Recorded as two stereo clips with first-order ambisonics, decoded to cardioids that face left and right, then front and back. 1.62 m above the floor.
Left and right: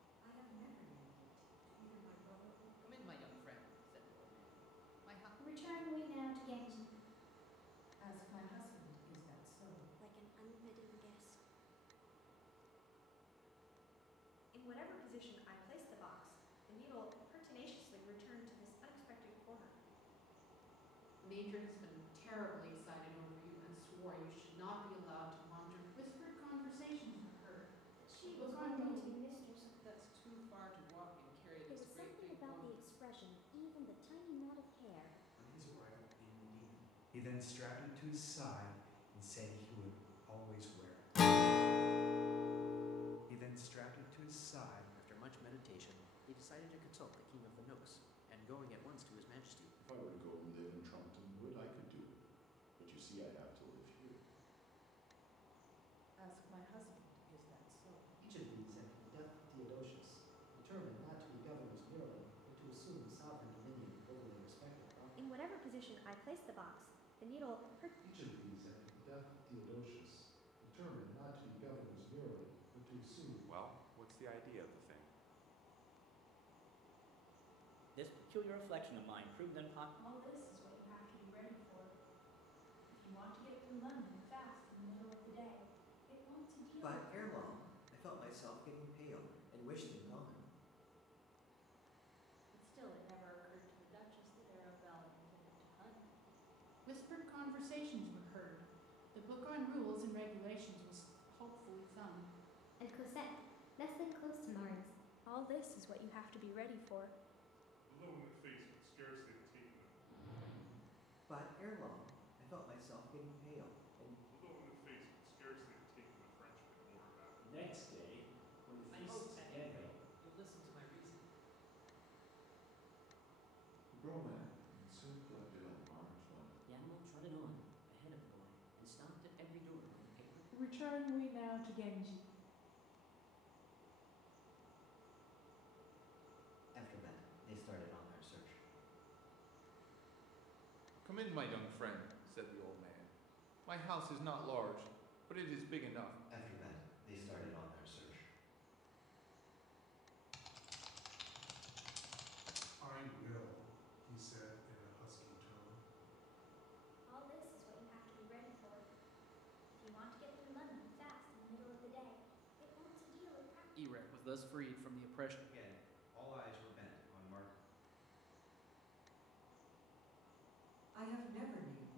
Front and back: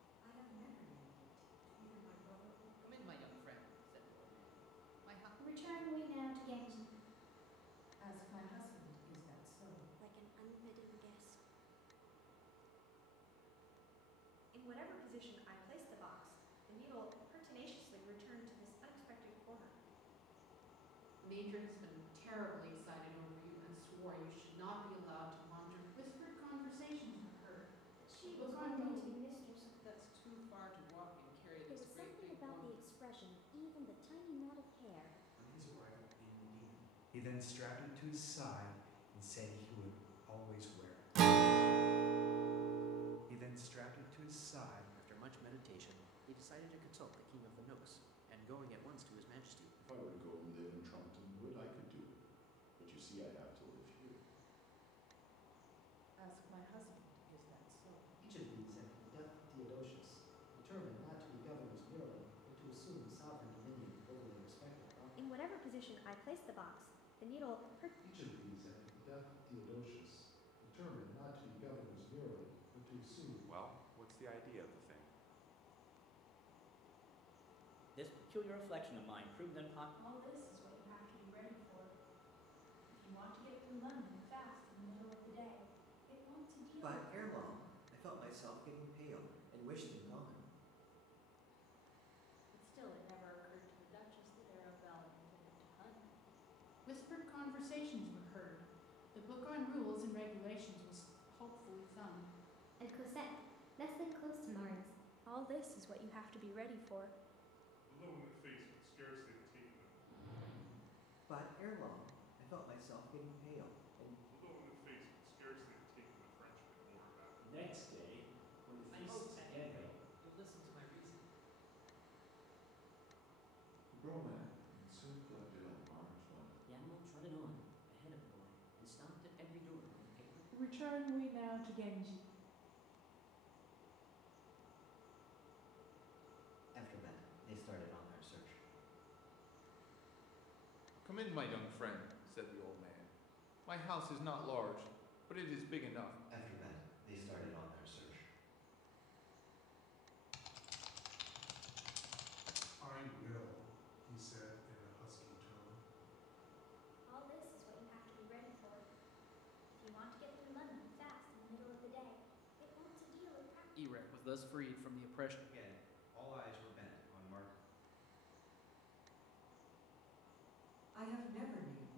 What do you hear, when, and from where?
0.2 s a woman speaking: 75° right, 3 m; by 2.7 s 90° right, 1.0 m
2.8 s a man speaking: 170° left, 0.8 m
5.4 s a woman speaking: 170° left, 3 m
8.0 s a woman speaking: 55° left, 2.5 m
10.0 s a woman speaking: 175° right, 0.7 m
14.5 s a woman speaking: 135° left, 1.8 m
21.2 s a woman speaking: 150° left, 4 m
25.9 s a woman speaking: straight behind, 4 m
28.0 s a woman speaking: 105° right, 3.5 m
29.8 s a woman speaking: 30° right, 1.5 m
31.7 s a woman speaking: 65° left, 0.6 m
35.4 s a man speaking: 120° left, 2.5 m
37.1 s a man speaking: 25° left, 1.8 m
41.1 s a guitar: 145° left, 0.6 m
43.3 s a man speaking: 120° left, 1.0 m
45.0 s a man speaking: 140° left, 0.7 m
49.8 s a man speaking: 120° right, 1.8 m
56.2 s a woman speaking: 160° right, 1.2 m
58.2 s a man speaking: 75° right, 3 m
65.2 s a woman speaking: 30° right, 0.5 m
68.0 s a man speaking: 50° right, 2 m
73.5 s a man speaking: 120° right, 0.7 m
78.0 s a man speaking: 95° right, 0.9 m
80.0 s a woman speaking: 165° left, 4.5 m
86.8 s a man speaking: 140° left, 1.7 m
92.5 s a woman speaking: 25° right, 1.6 m
96.9 s a woman speaking: 70° right, 1.5 m
102.8 s a woman speaking: 115° left, 0.9 m
105.3 s a woman speaking: 110° left, 0.5 m
107.8 s a man speaking: 90° right, 3 m
110.0 s a whoosh: 165° left, 3 m
111.3 s a man speaking: 5° left, 1.0 m
114.2 s a man speaking: 155° left, 1.7 m
117.4 s a man speaking: 160° left, 3.5 m
118.9 s a man speaking: 145° right, 2.5 m
123.9 s a man speaking: 145° right, 1.8 m
126.7 s a man speaking: 100° right, 1.5 m
130.5 s a woman speaking: 135° left, 0.7 m
136.7 s a man speaking: 50° left, 1.9 m
141.1 s a man speaking: 55° right, 0.9 m
146.3 s a man speaking: 150° left, 4 m
150.3 s typing on a keyboard: 10° left, 0.5 m
152.8 s a man speaking: 75° right, 4 m
157.1 s a woman speaking: 20° left, 1.7 m
163.8 s a man speaking: 35° right, 0.7 m
165.5 s a man speaking: 40° left, 2.5 m
170.9 s a woman speaking: 115° right, 3.5 m